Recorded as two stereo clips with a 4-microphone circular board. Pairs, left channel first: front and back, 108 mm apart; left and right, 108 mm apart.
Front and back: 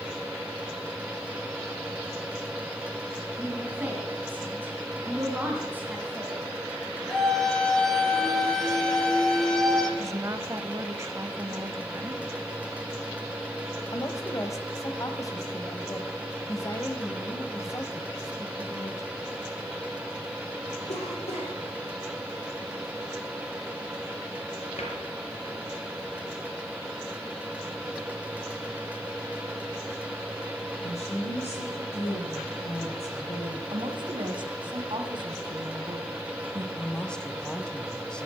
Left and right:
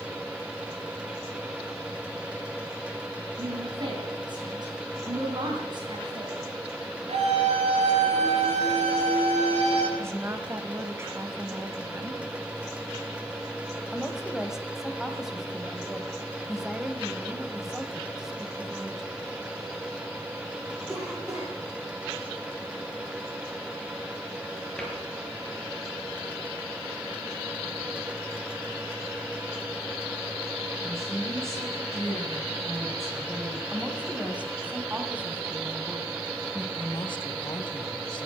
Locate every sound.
3.4 s a woman speaking: 110° right, 2.5 m
7.1 s a scream: 85° right, 4.5 m
10.0 s a woman speaking: 140° right, 1.2 m
13.9 s a woman speaking: 10° right, 1.4 m
20.9 s a cough: 10° right, 8 m
24.8 s a cupboard door: 5° left, 4.5 m
30.8 s a woman speaking: straight ahead, 9.5 m
33.7 s a woman speaking: 165° right, 2.5 m
36.8 s a woman speaking: 80° left, 1.4 m